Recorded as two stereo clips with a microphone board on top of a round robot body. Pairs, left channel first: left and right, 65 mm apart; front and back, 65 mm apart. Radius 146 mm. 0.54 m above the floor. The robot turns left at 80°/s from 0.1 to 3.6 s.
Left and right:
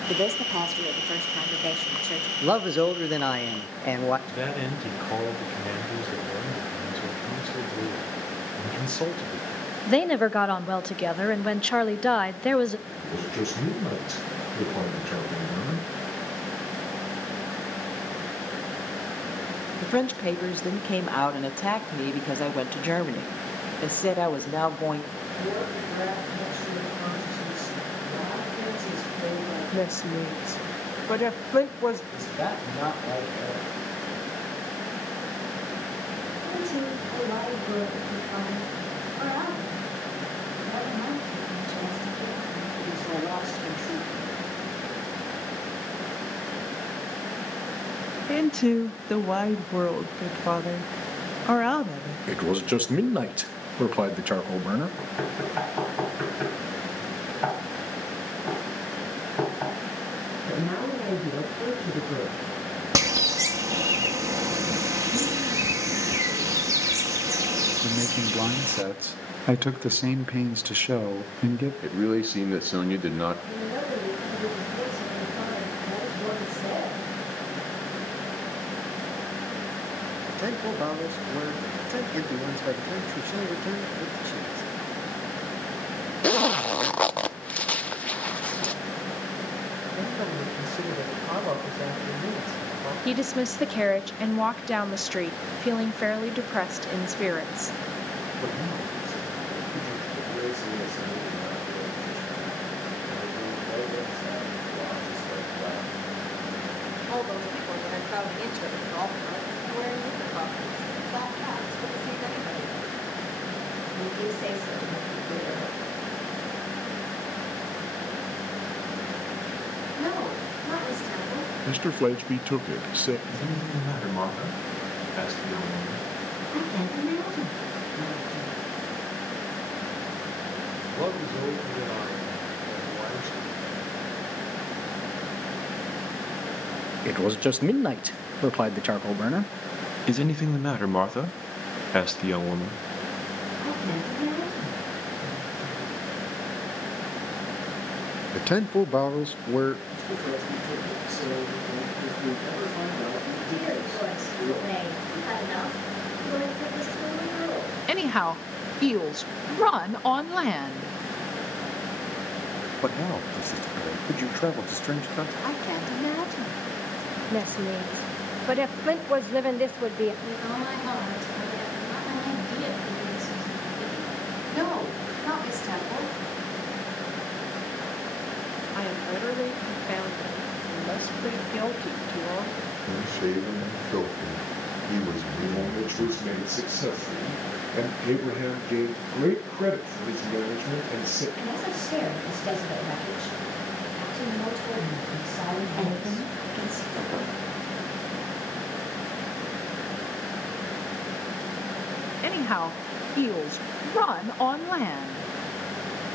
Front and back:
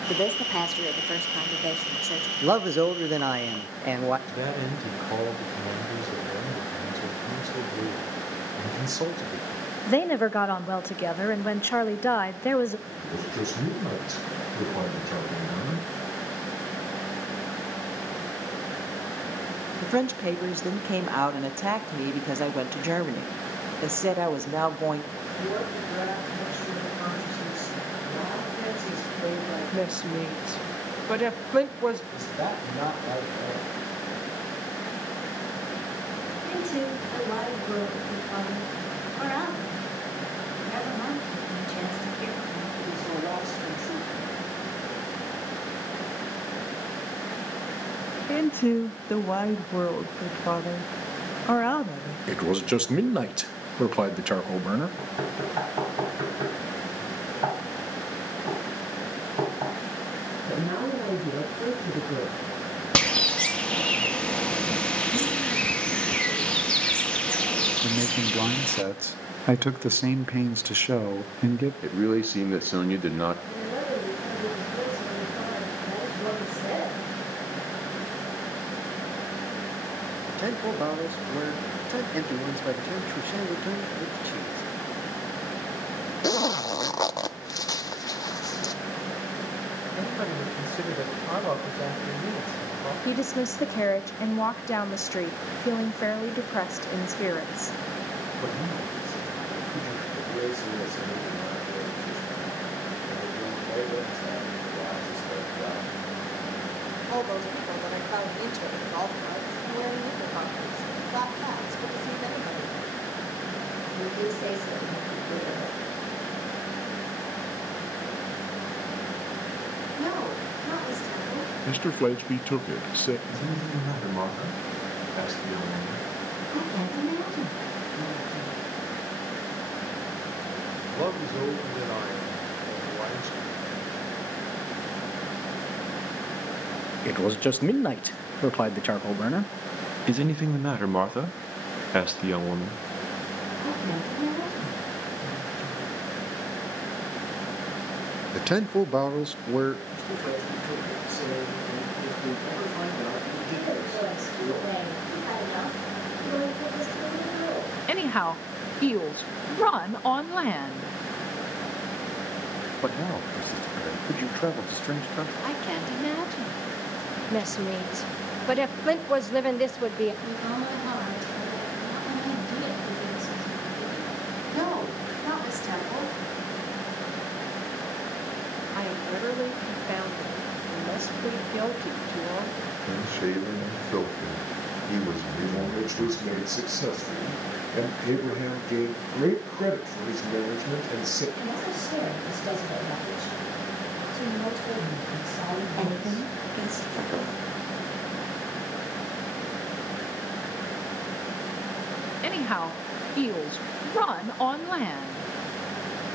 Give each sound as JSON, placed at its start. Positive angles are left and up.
{"t": 0.1, "sound": "a woman speaking", "azimuth_deg": -45, "distance_m": 1.0}
{"t": 2.4, "sound": "a man speaking", "azimuth_deg": -135, "distance_m": 0.8}
{"t": 4.3, "sound": "a man speaking", "azimuth_deg": 160, "distance_m": 2.0}
{"t": 9.9, "sound": "a woman speaking", "azimuth_deg": 20, "distance_m": 0.7}
{"t": 12.9, "sound": "a man speaking", "azimuth_deg": 180, "distance_m": 4.5}
{"t": 19.8, "sound": "a woman speaking", "azimuth_deg": 140, "distance_m": 1.1}
{"t": 25.1, "sound": "a woman speaking", "azimuth_deg": -135, "distance_m": 7.0}
{"t": 29.7, "sound": "a woman speaking", "azimuth_deg": 110, "distance_m": 0.9}
{"t": 32.1, "sound": "a man speaking", "azimuth_deg": 170, "distance_m": 4.0}
{"t": 36.4, "sound": "a woman speaking", "azimuth_deg": -95, "distance_m": 5.5}
{"t": 42.8, "sound": "a man speaking", "azimuth_deg": 175, "distance_m": 2.5}
{"t": 48.3, "sound": "a woman speaking", "azimuth_deg": 15, "distance_m": 0.8}
{"t": 52.3, "sound": "a man speaking", "azimuth_deg": -125, "distance_m": 1.1}
{"t": 55.0, "sound": "knocking", "azimuth_deg": -165, "distance_m": 3.5}
{"t": 60.5, "sound": "a woman speaking", "azimuth_deg": 165, "distance_m": 8.5}
{"t": 63.0, "sound": "a bird", "azimuth_deg": -70, "distance_m": 1.1}
{"t": 67.8, "sound": "a man speaking", "azimuth_deg": -140, "distance_m": 1.0}
{"t": 71.8, "sound": "a man speaking", "azimuth_deg": -140, "distance_m": 1.0}
{"t": 73.5, "sound": "a woman speaking", "azimuth_deg": -135, "distance_m": 7.0}
{"t": 80.3, "sound": "a man speaking", "azimuth_deg": -130, "distance_m": 1.3}
{"t": 86.2, "sound": "a zipper", "azimuth_deg": 20, "distance_m": 0.5}
{"t": 90.0, "sound": "a man speaking", "azimuth_deg": -120, "distance_m": 2.5}
{"t": 93.0, "sound": "a woman speaking", "azimuth_deg": -5, "distance_m": 0.9}
{"t": 98.4, "sound": "a man speaking", "azimuth_deg": -130, "distance_m": 7.5}
{"t": 100.2, "sound": "a man speaking", "azimuth_deg": -135, "distance_m": 9.5}
{"t": 107.1, "sound": "a woman speaking", "azimuth_deg": -155, "distance_m": 2.0}
{"t": 113.9, "sound": "a woman speaking", "azimuth_deg": -160, "distance_m": 9.0}
{"t": 120.0, "sound": "a woman speaking", "azimuth_deg": -145, "distance_m": 7.0}
{"t": 121.7, "sound": "a man speaking", "azimuth_deg": -45, "distance_m": 0.7}
{"t": 123.3, "sound": "a man speaking", "azimuth_deg": 160, "distance_m": 3.5}
{"t": 126.5, "sound": "a woman speaking", "azimuth_deg": -170, "distance_m": 6.5}
{"t": 130.9, "sound": "a man speaking", "azimuth_deg": -135, "distance_m": 2.0}
{"t": 137.1, "sound": "a man speaking", "azimuth_deg": -40, "distance_m": 0.7}
{"t": 140.1, "sound": "a man speaking", "azimuth_deg": 145, "distance_m": 1.0}
{"t": 143.6, "sound": "a woman speaking", "azimuth_deg": -155, "distance_m": 7.5}
{"t": 148.3, "sound": "a man speaking", "azimuth_deg": 120, "distance_m": 0.6}
{"t": 149.9, "sound": "a man speaking", "azimuth_deg": -125, "distance_m": 8.0}
{"t": 153.5, "sound": "a woman speaking", "azimuth_deg": 180, "distance_m": 6.5}
{"t": 157.9, "sound": "a woman speaking", "azimuth_deg": 15, "distance_m": 0.7}
{"t": 162.8, "sound": "a man speaking", "azimuth_deg": 50, "distance_m": 1.0}
{"t": 165.4, "sound": "a woman speaking", "azimuth_deg": 75, "distance_m": 1.7}
{"t": 167.3, "sound": "a woman speaking", "azimuth_deg": -80, "distance_m": 0.7}
{"t": 170.2, "sound": "a woman speaking", "azimuth_deg": 180, "distance_m": 6.5}
{"t": 174.5, "sound": "a woman speaking", "azimuth_deg": -160, "distance_m": 5.0}
{"t": 178.8, "sound": "a woman speaking", "azimuth_deg": 145, "distance_m": 1.6}
{"t": 182.9, "sound": "a man speaking", "azimuth_deg": -130, "distance_m": 2.5}
{"t": 185.4, "sound": "a man speaking", "azimuth_deg": -145, "distance_m": 10.0}
{"t": 191.4, "sound": "a woman speaking", "azimuth_deg": 170, "distance_m": 8.5}
{"t": 195.8, "sound": "a woman speaking", "azimuth_deg": -140, "distance_m": 2.0}
{"t": 202.2, "sound": "a woman speaking", "azimuth_deg": 55, "distance_m": 0.9}